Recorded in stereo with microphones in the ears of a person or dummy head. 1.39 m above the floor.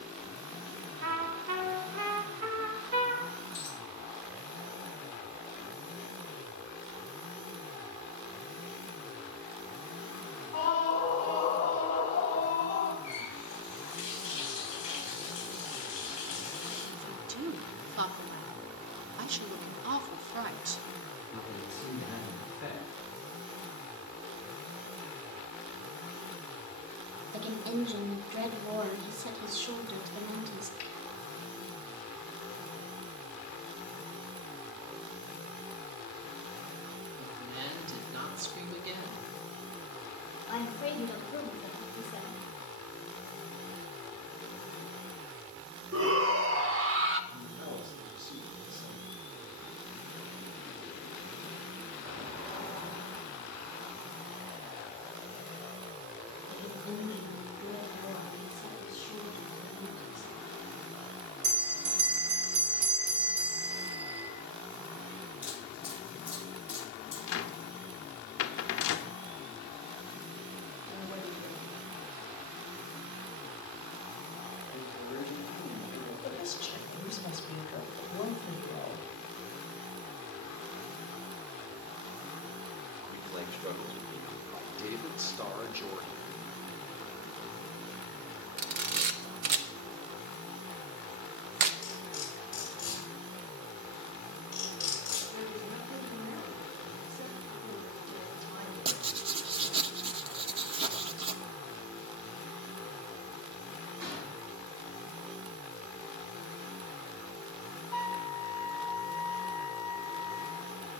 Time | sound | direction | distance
1.0 | a trumpet | 55° right (ahead or behind) | 1.6 m
3.5 | a dropped coin | 5° right (ahead or behind) | 3.5 m
10.5 | a scream | 40° left (ahead or behind) | 2 m
13.0 | a running tap | 40° left (ahead or behind) | 6.5 m
17.0 | a woman speaking | 55° right (ahead or behind) | 0.5 m
21.3 | a man speaking | 5° right (ahead or behind) | 3.5 m
27.3 | a woman speaking | 65° right (ahead or behind) | 1.0 m
30.8 | a snare drum | 50° left (ahead or behind) | 3 m
37.2 | a woman speaking | 65° right (ahead or behind) | 2 m
40.5 | a woman speaking | 35° left (ahead or behind) | 1.8 m
45.9 | a shout | 60° right (ahead or behind) | 0.8 m
47.3 | a man speaking | 85° right | 6.5 m
52.0 | an explosion | 55° right (ahead or behind) | 6 m
56.5 | a woman speaking | 20° right (ahead or behind) | 5.5 m
61.4 | a bell | 45° right (ahead or behind) | 2.5 m
65.4 | dripping | 5° right (ahead or behind) | 6.5 m
67.3 | a cupboard door | 65° left (ahead or behind) | 0.8 m
70.9 | a woman speaking | 90° right | 5 m
74.7 | a man speaking | 40° left (ahead or behind) | 5 m
76.2 | a woman speaking | 50° left (ahead or behind) | 2.5 m
83.0 | a man speaking | 20° right (ahead or behind) | 1.8 m
84.5 | a man speaking | 5° right (ahead or behind) | 1.1 m
88.6 | a camera shutter | 45° right (ahead or behind) | 0.5 m
91.8 | cutlery clinking | 25° left (ahead or behind) | 3.5 m
95.3 | a woman speaking | 80° right | 3 m
98.8 | writing | 30° right (ahead or behind) | 0.5 m
104.0 | a gunshot | 85° right | 6 m
107.9 | a flute | 25° left (ahead or behind) | 0.8 m